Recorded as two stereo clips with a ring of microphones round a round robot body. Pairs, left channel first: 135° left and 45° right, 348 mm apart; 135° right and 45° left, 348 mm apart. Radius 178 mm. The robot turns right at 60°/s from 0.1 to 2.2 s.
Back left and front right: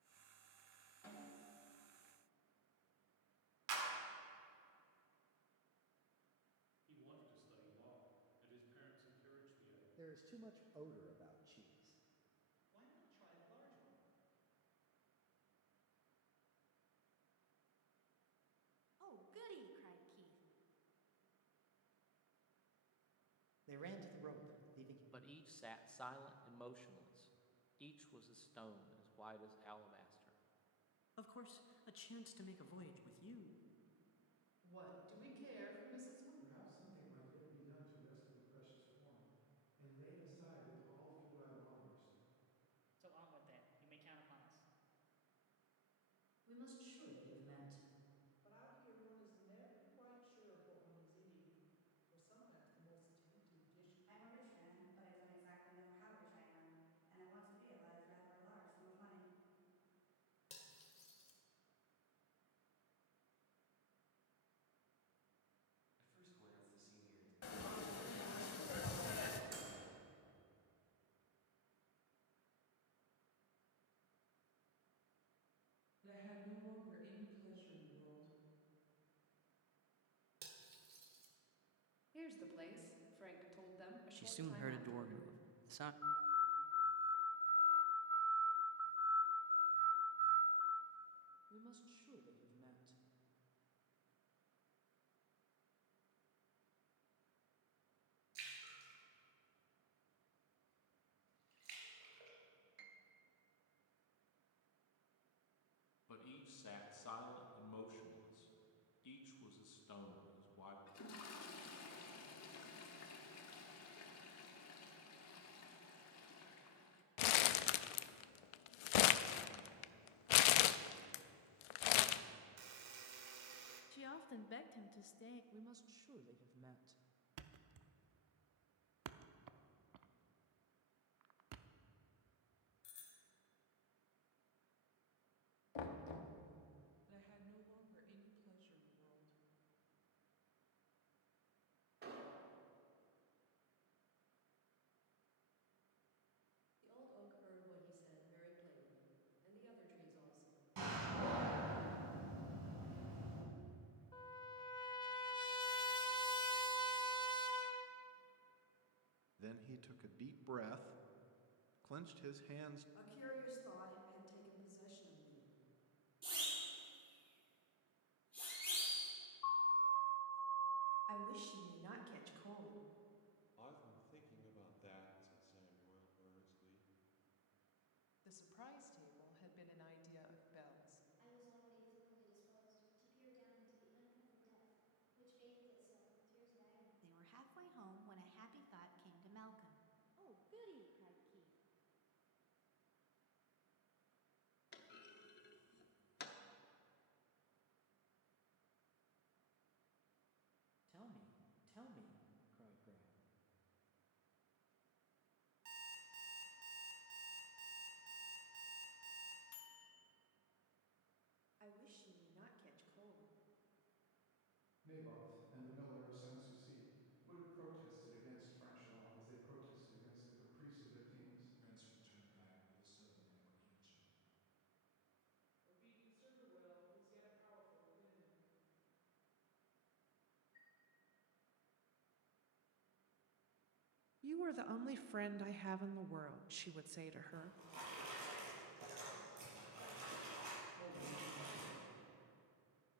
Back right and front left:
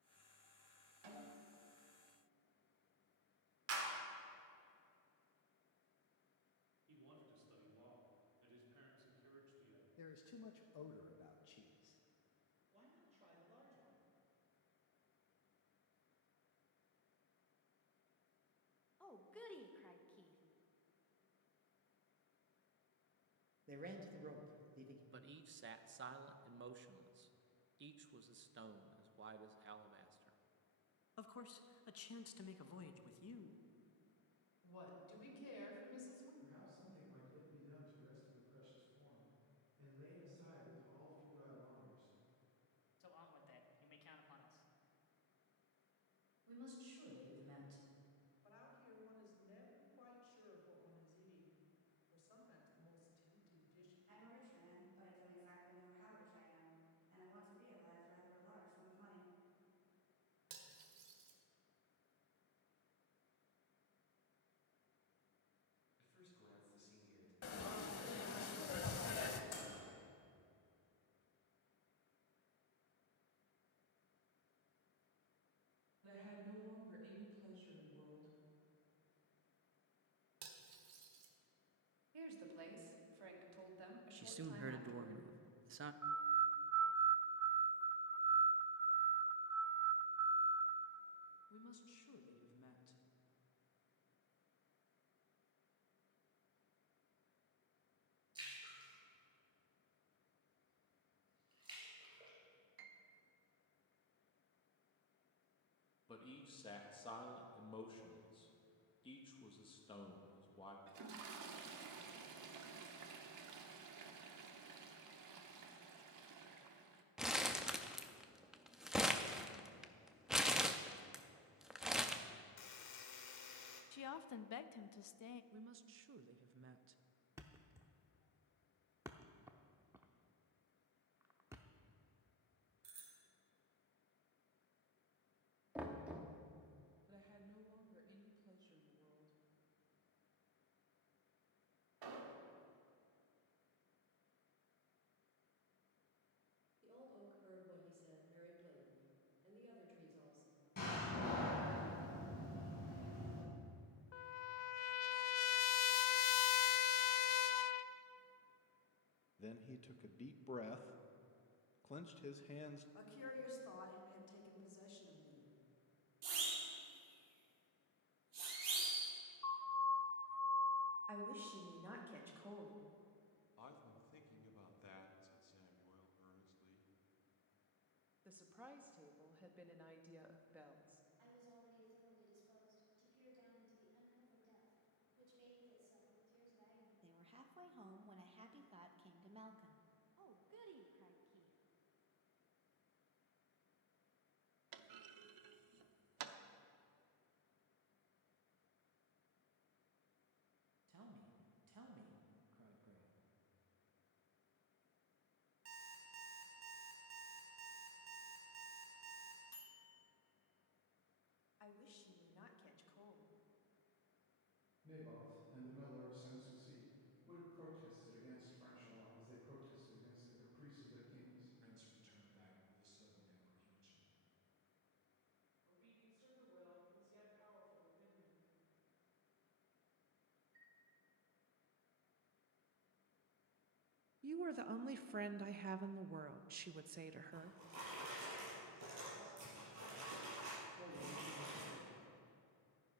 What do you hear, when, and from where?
1.0 s a snare drum: 50° left, 3.5 m; by 1.5 s 75° left, 3.5 m
3.7 s a clap: 5° right, 3 m
6.9 s a man speaking: 5° left, 3 m
10.0 s a man speaking: 125° right, 0.8 m
12.7 s a man speaking: 25° right, 4 m
19.0 s a woman speaking: 50° right, 1.1 m
23.7 s a man speaking: 20° right, 1.3 m
25.1 s a man speaking: 50° left, 0.7 m
31.2 s a man speaking: 175° right, 0.9 m
34.6 s a woman speaking: 100° right, 3.5 m
36.4 s a man speaking: 5° right, 4 m
43.0 s a man speaking: 115° right, 1.7 m
46.5 s a woman speaking: 5° left, 4 m
48.4 s a woman speaking: 150° right, 2.5 m
54.1 s a woman speaking: 25° right, 6 m
60.5 s cutlery clinking: 65° left, 1.9 m
66.0 s a man speaking: 75° right, 5.5 m
67.4 s frying: straight behind, 1.0 m
69.5 s a microwave: 110° right, 4 m
76.0 s a woman speaking: 20° left, 6 m
80.4 s cutlery clinking: 20° left, 1.8 m
82.1 s a woman speaking: 45° left, 2.5 m
84.2 s a man speaking: 10° right, 0.6 m
86.0 s a siren: 90° left, 2 m; by 90.6 s 10° left, 1.8 m
91.5 s a woman speaking: 120° right, 1.4 m
98.3 s a splash: 30° right, 3.5 m
102.8 s a piano: 15° left, 1.0 m
106.1 s a man speaking: 150° left, 1.2 m
110.9 s a toilet flushing: 85° left, 1.1 m
117.2 s crumpling: 135° left, 0.5 m
122.6 s a buzzer: 95° right, 1.6 m
123.9 s a woman speaking: 170° right, 0.6 m
125.5 s a woman speaking: 30° left, 0.6 m
127.4 s a thud: 35° right, 0.5 m
132.8 s a bicycle bell: 90° left, 3 m
135.8 s knocking: 130° left, 1.1 m
137.1 s a woman speaking: 35° right, 1.8 m
142.0 s an explosion: 20° left, 1.4 m
146.8 s a woman speaking: 30° right, 3 m
150.8 s a door slam: 70° right, 5 m
154.1 s a trumpet: 150° right, 0.5 m
159.4 s a man speaking: 70° right, 0.7 m
162.9 s a woman speaking: 175° right, 1.9 m
166.2 s a siren: 30° left, 3.5 m; by 169.1 s 55° left, 4 m
169.4 s a siren: 140° left, 2.5 m; by 170.9 s 125° left, 3 m
171.1 s a woman speaking: 40° right, 2 m
173.6 s a man speaking: 155° right, 1.5 m
178.2 s a woman speaking: 130° left, 1.3 m
181.2 s a woman speaking: 25° left, 6.5 m
187.0 s a woman speaking: 25° right, 1.1 m
190.2 s a woman speaking: 25° left, 0.8 m
194.7 s a clunk: 75° left, 0.6 m
200.9 s a man speaking: 40° left, 1.3 m
205.7 s an alarm clock: 5° right, 3 m
209.5 s a microwave: 150° left, 1.0 m
211.6 s a woman speaking: 115° right, 1.6 m
214.8 s a man speaking: 30° right, 4.5 m
221.6 s a man speaking: 30° left, 5.5 m
225.7 s a woman speaking: 25° left, 3.5 m
230.5 s a chime: 60° left, 4.5 m
234.2 s a woman speaking: 5° right, 0.5 m
237.3 s a drawer: 5° right, 6.5 m
240.8 s a man speaking: 20° right, 2.5 m